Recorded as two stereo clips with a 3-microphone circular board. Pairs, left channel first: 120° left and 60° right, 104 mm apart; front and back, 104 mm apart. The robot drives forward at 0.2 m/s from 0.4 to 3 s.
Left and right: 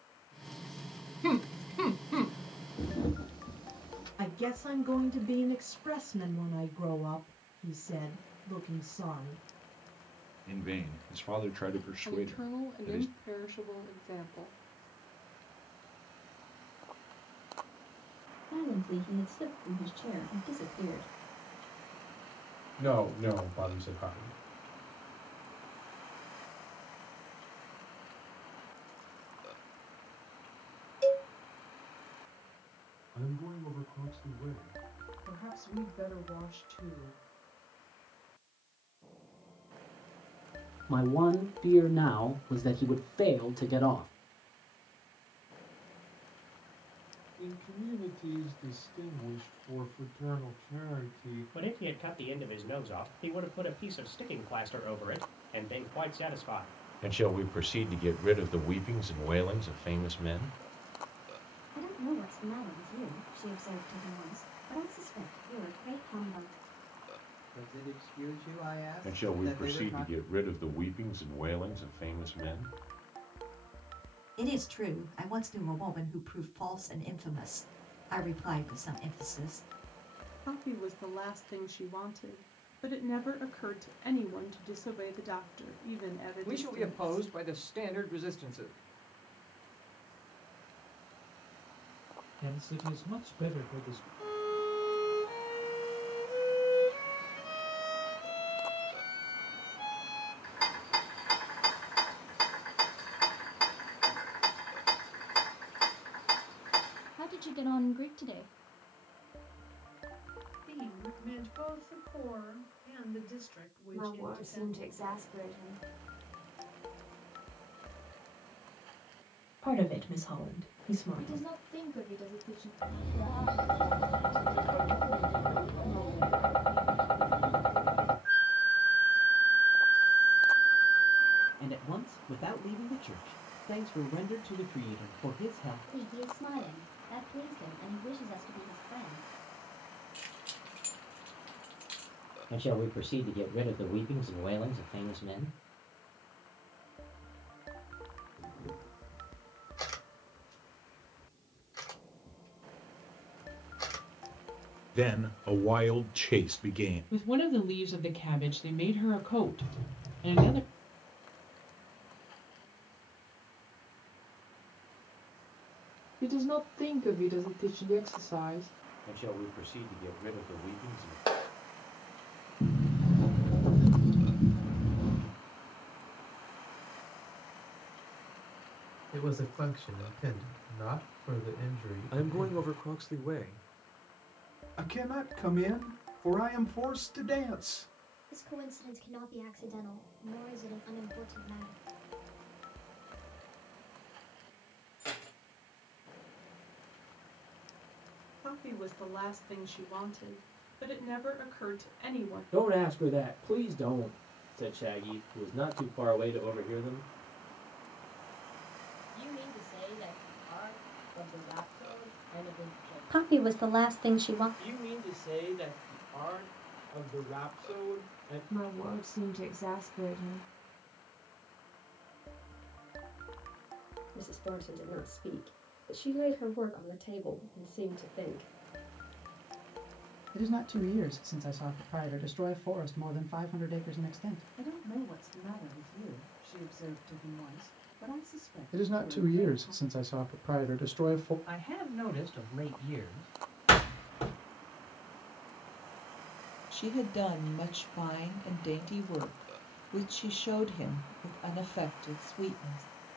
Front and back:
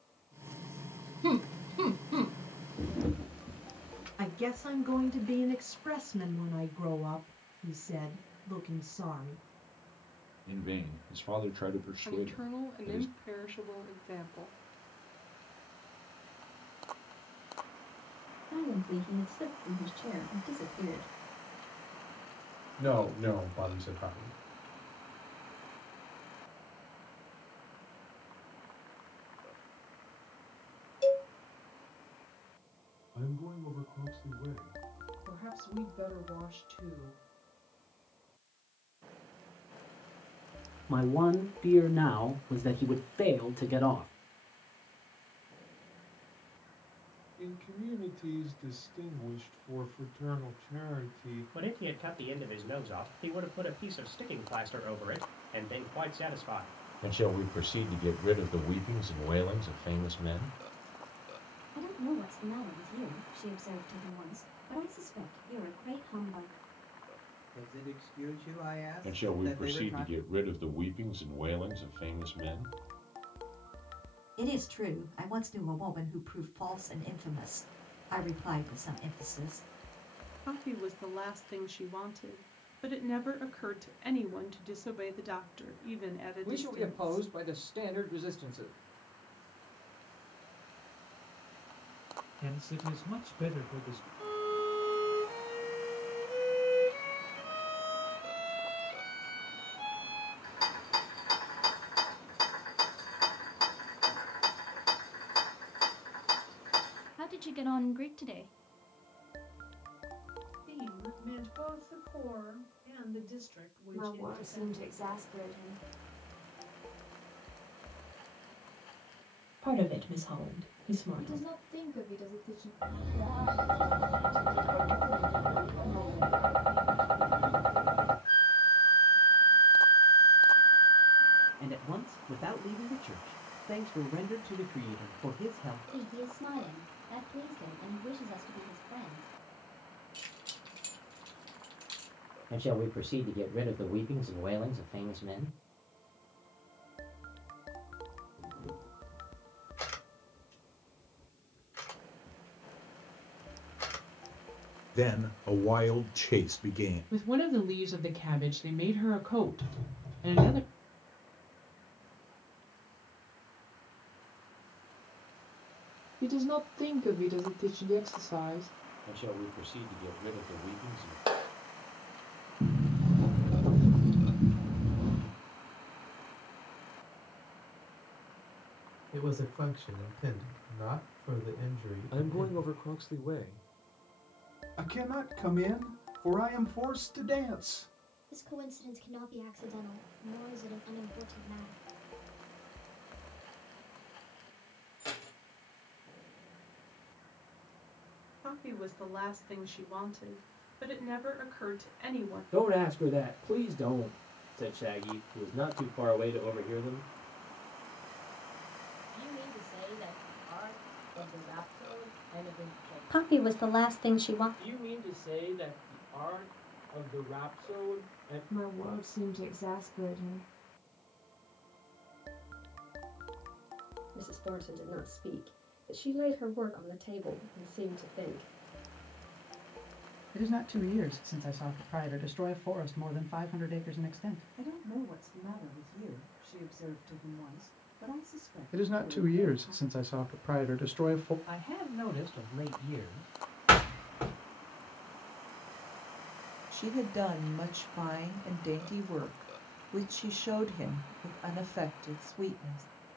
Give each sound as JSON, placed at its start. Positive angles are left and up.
{"t": 1.2, "sound": "laughter", "azimuth_deg": -145, "distance_m": 0.7}
{"t": 2.8, "sound": "a camera shutter", "azimuth_deg": 105, "distance_m": 0.7}
{"t": 4.2, "sound": "a woman speaking", "azimuth_deg": -115, "distance_m": 1.7}
{"t": 10.5, "sound": "a man speaking", "azimuth_deg": -140, "distance_m": 0.8}
{"t": 12.1, "sound": "a woman speaking", "azimuth_deg": 75, "distance_m": 0.6}
{"t": 18.5, "sound": "a woman speaking", "azimuth_deg": 100, "distance_m": 1.7}
{"t": 22.8, "sound": "a man speaking", "azimuth_deg": -135, "distance_m": 1.7}
{"t": 31.0, "sound": "a cowbell", "azimuth_deg": 35, "distance_m": 0.9}
{"t": 33.1, "sound": "a man speaking", "azimuth_deg": -165, "distance_m": 1.8}
{"t": 35.3, "sound": "a woman speaking", "azimuth_deg": 180, "distance_m": 1.6}
{"t": 40.9, "sound": "a man speaking", "azimuth_deg": 70, "distance_m": 0.8}
{"t": 47.4, "sound": "a man speaking", "azimuth_deg": 90, "distance_m": 1.8}
{"t": 51.5, "sound": "a man speaking", "azimuth_deg": 145, "distance_m": 0.8}
{"t": 57.0, "sound": "a man speaking", "azimuth_deg": 30, "distance_m": 0.7}
{"t": 61.8, "sound": "a woman speaking", "azimuth_deg": -170, "distance_m": 1.5}
{"t": 67.5, "sound": "a man speaking", "azimuth_deg": 75, "distance_m": 0.9}
{"t": 69.0, "sound": "a man speaking", "azimuth_deg": 180, "distance_m": 0.8}
{"t": 74.4, "sound": "a woman speaking", "azimuth_deg": -145, "distance_m": 1.9}
{"t": 80.5, "sound": "a woman speaking", "azimuth_deg": 90, "distance_m": 0.5}
{"t": 86.5, "sound": "a man speaking", "azimuth_deg": -140, "distance_m": 1.0}
{"t": 92.4, "sound": "a man speaking", "azimuth_deg": -110, "distance_m": 1.6}
{"t": 94.2, "sound": "a violin", "azimuth_deg": 165, "distance_m": 1.5}
{"t": 100.4, "sound": "a rattle", "azimuth_deg": 50, "distance_m": 1.7}
{"t": 107.2, "sound": "a woman speaking", "azimuth_deg": 80, "distance_m": 0.6}
{"t": 110.7, "sound": "a woman speaking", "azimuth_deg": -165, "distance_m": 2.0}
{"t": 113.9, "sound": "a woman speaking", "azimuth_deg": -135, "distance_m": 1.3}
{"t": 119.6, "sound": "a woman speaking", "azimuth_deg": 180, "distance_m": 1.7}
{"t": 121.2, "sound": "a woman speaking", "azimuth_deg": 50, "distance_m": 1.5}
{"t": 122.8, "sound": "tapping", "azimuth_deg": 150, "distance_m": 0.7}
{"t": 128.2, "sound": "a flute", "azimuth_deg": 45, "distance_m": 1.1}
{"t": 131.6, "sound": "a man speaking", "azimuth_deg": 115, "distance_m": 0.5}
{"t": 135.9, "sound": "a woman speaking", "azimuth_deg": 165, "distance_m": 0.9}
{"t": 140.1, "sound": "keys jangling", "azimuth_deg": -135, "distance_m": 1.0}
{"t": 142.5, "sound": "a man speaking", "azimuth_deg": 115, "distance_m": 0.5}
{"t": 148.4, "sound": "a camera shutter", "azimuth_deg": 65, "distance_m": 0.9}
{"t": 154.9, "sound": "a man speaking", "azimuth_deg": 10, "distance_m": 0.5}
{"t": 157.1, "sound": "a woman speaking", "azimuth_deg": 125, "distance_m": 1.0}
{"t": 159.6, "sound": "a doorbell", "azimuth_deg": -165, "distance_m": 2.0}
{"t": 166.2, "sound": "a woman speaking", "azimuth_deg": -125, "distance_m": 0.6}
{"t": 169.1, "sound": "a man speaking", "azimuth_deg": -175, "distance_m": 0.8}
{"t": 171.3, "sound": "a clap", "azimuth_deg": 155, "distance_m": 0.8}
{"t": 172.6, "sound": "a sliding door", "azimuth_deg": 150, "distance_m": 0.8}
{"t": 179.1, "sound": "a man speaking", "azimuth_deg": -160, "distance_m": 2.0}
{"t": 182.1, "sound": "a man speaking", "azimuth_deg": 35, "distance_m": 0.5}
{"t": 184.8, "sound": "a man speaking", "azimuth_deg": -145, "distance_m": 1.3}
{"t": 188.3, "sound": "a woman speaking", "azimuth_deg": -175, "distance_m": 1.5}
{"t": 195.0, "sound": "keys jangling", "azimuth_deg": 55, "distance_m": 1.5}
{"t": 198.4, "sound": "a woman speaking", "azimuth_deg": 100, "distance_m": 1.9}
{"t": 202.5, "sound": "a man speaking", "azimuth_deg": -115, "distance_m": 0.7}
{"t": 209.1, "sound": "a man speaking", "azimuth_deg": 120, "distance_m": 1.6}
{"t": 213.1, "sound": "a woman speaking", "azimuth_deg": -30, "distance_m": 0.5}
{"t": 214.6, "sound": "a man speaking", "azimuth_deg": -145, "distance_m": 1.7}
{"t": 218.5, "sound": "a woman speaking", "azimuth_deg": 40, "distance_m": 1.2}
{"t": 224.2, "sound": "a woman speaking", "azimuth_deg": 150, "distance_m": 1.0}
{"t": 230.3, "sound": "a man speaking", "azimuth_deg": -105, "distance_m": 1.2}
{"t": 234.6, "sound": "a woman speaking", "azimuth_deg": 180, "distance_m": 1.2}
{"t": 238.7, "sound": "a man speaking", "azimuth_deg": -105, "distance_m": 0.7}
{"t": 241.5, "sound": "a man speaking", "azimuth_deg": -155, "distance_m": 2.0}
{"t": 243.7, "sound": "a door slam", "azimuth_deg": 105, "distance_m": 1.6}
{"t": 246.7, "sound": "a woman speaking", "azimuth_deg": 115, "distance_m": 0.6}